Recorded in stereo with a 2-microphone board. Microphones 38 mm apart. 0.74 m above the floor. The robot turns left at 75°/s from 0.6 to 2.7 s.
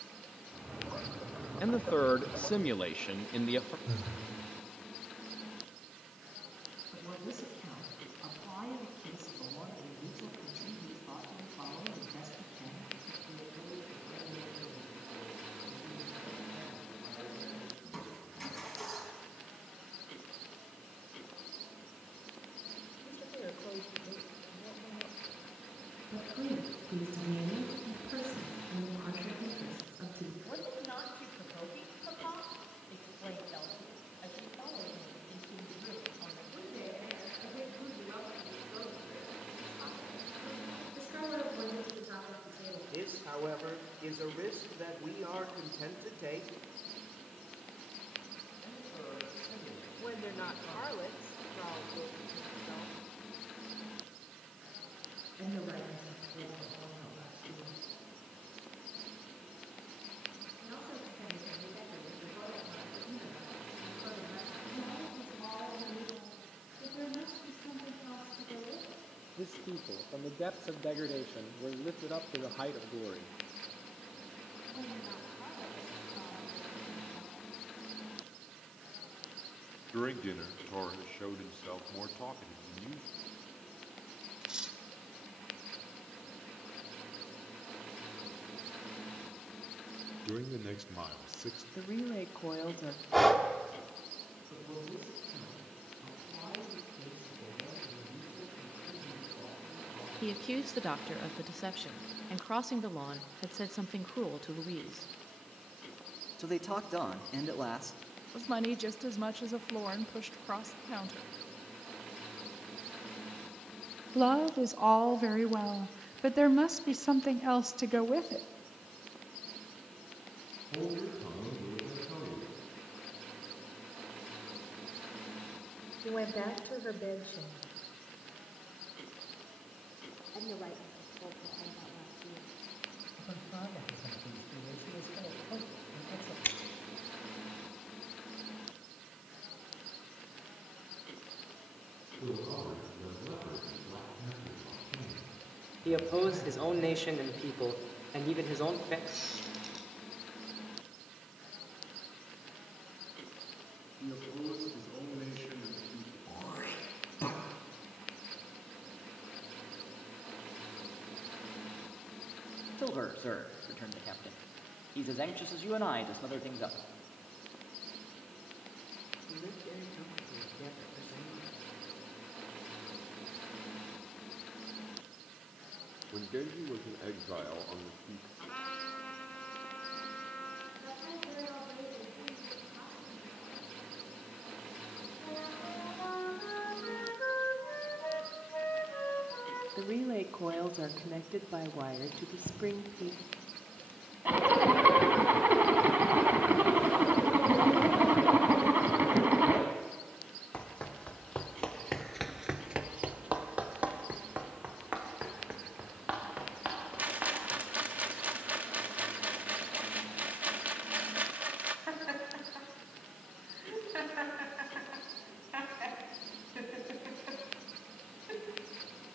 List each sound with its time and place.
1.6 s a man speaking: 115° left, 0.6 m; by 3.8 s 35° left, 0.6 m
3.9 s breathing: 20° right (ahead or behind), 3 m
6.9 s a man speaking: 15° right (ahead or behind), 7 m
13.3 s a man speaking: 80° right, 7.5 m
17.8 s crushing: centre (ahead or behind), 6 m
23.0 s a woman speaking: 75° left (ahead or behind), 3.5 m
26.1 s a woman speaking: 85° right, 7 m
30.4 s a woman speaking: 45° left (ahead or behind), 5.5 m
36.5 s a woman speaking: 80° right, 7 m
41.0 s a woman speaking: 85° right, 9 m
42.9 s a man speaking: 70° right (ahead or behind), 3 m
48.6 s a man speaking: 80° left, 6 m
50.0 s a woman speaking: 70° left (ahead or behind), 2.5 m
55.4 s a woman speaking: 40° right (ahead or behind), 8 m
60.6 s a woman speaking: 50° right (ahead or behind), 8.5 m
64.7 s a woman speaking: 70° left (ahead or behind), 7 m
69.4 s a man speaking: 10° left (ahead or behind), 0.8 m
74.7 s a woman speaking: 25° left (ahead or behind), 6.5 m
79.9 s a man speaking: 25° left (ahead or behind), 1.2 m
84.4 s cutlery clinking: 20° right (ahead or behind), 1.7 m
90.2 s a man speaking: 15° right (ahead or behind), 1.2 m
91.7 s a woman speaking: 55° left (ahead or behind), 1.2 m
93.1 s breathing: centre (ahead or behind), 2.0 m
94.5 s a man speaking: 50° right (ahead or behind), 9 m
100.2 s a woman speaking: 5° left (ahead or behind), 0.8 m
106.4 s a man speaking: 5° left (ahead or behind), 1.3 m
108.3 s a woman speaking: centre (ahead or behind), 0.7 m
114.2 s a woman speaking: 10° right (ahead or behind), 0.9 m
120.7 s a man speaking: 10° right (ahead or behind), 6 m
126.0 s a woman speaking: 55° left (ahead or behind), 2.5 m
130.3 s a woman speaking: 40° left (ahead or behind), 1.9 m
133.2 s a man speaking: 75° left (ahead or behind), 4 m
136.4 s scissors: 65° left (ahead or behind), 1.7 m
142.2 s a man speaking: 65° right (ahead or behind), 9 m
145.8 s a man speaking: centre (ahead or behind), 2.5 m
149.1 s a squeak: 10° right (ahead or behind), 4 m
154.0 s a man speaking: 5° right (ahead or behind), 6.5 m
156.3 s throat clearing: 85° left, 4.5 m
162.8 s a man speaking: 55° left (ahead or behind), 1.9 m
169.3 s a man speaking: 65° left (ahead or behind), 3 m
176.1 s a man speaking: 55° right (ahead or behind), 1.4 m
178.4 s a trumpet: 35° left (ahead or behind), 3 m
180.8 s a woman speaking: 70° right (ahead or behind), 8 m
185.2 s a flute: 65° left (ahead or behind), 2.5 m
189.8 s a woman speaking: 45° right (ahead or behind), 1.5 m
192.1 s a drawer: 50° left (ahead or behind), 4 m
194.2 s a zipper: 60° right (ahead or behind), 3 m
200.5 s running footsteps: 35° left (ahead or behind), 2.5 m; by 207.6 s 35° right (ahead or behind), 7.5 m
207.0 s a rattle: 50° right (ahead or behind), 1.6 m
211.9 s laughter: 50° right (ahead or behind), 6.5 m